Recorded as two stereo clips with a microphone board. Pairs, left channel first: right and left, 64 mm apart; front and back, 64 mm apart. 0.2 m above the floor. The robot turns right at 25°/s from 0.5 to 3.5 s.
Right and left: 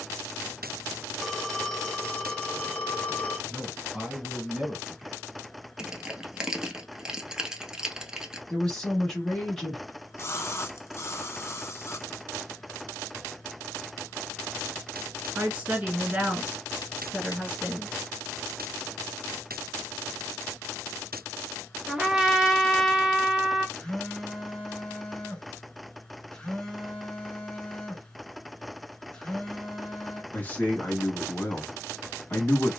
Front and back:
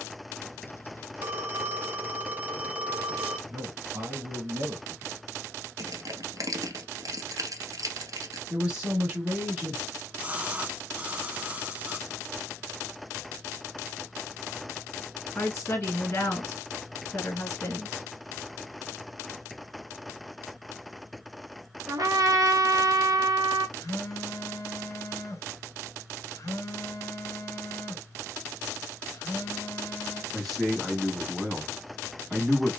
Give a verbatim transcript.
No, I will never forget. There was so much rage and... I'd study, no doubt, said her husband. I say I knew it well. I knew it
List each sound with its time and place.
1.2 s a phone ringing: straight behind, 0.7 m; by 3.4 s 125° right, 0.7 m
3.5 s a man speaking: 160° left, 1.2 m
5.8 s crushing: 170° left, 0.6 m
8.5 s a woman speaking: 150° right, 1.1 m
9.9 s a splash: 120° right, 0.6 m
15.3 s a woman speaking: 35° left, 1.6 m
21.9 s a trumpet: 170° left, 0.7 m
23.8 s a phone buzzing: 15° right, 0.7 m
30.3 s a man speaking: 90° right, 1.4 m